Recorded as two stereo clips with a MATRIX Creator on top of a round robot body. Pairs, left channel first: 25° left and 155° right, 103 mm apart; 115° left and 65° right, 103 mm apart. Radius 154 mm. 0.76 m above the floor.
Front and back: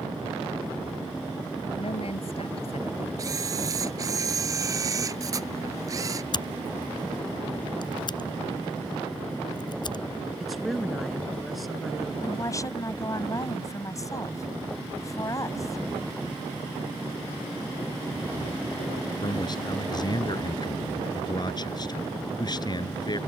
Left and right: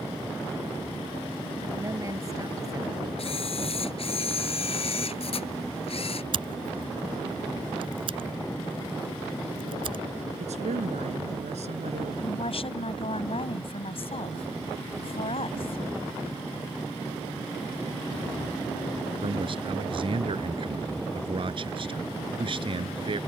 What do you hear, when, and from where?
1.8 s a woman speaking: 5° right
3.2 s a camera shutter: 145° left
6.3 s scissors: 25° right
10.4 s a woman speaking: 65° right
12.2 s a woman speaking: 80° left
19.2 s a man speaking: 25° right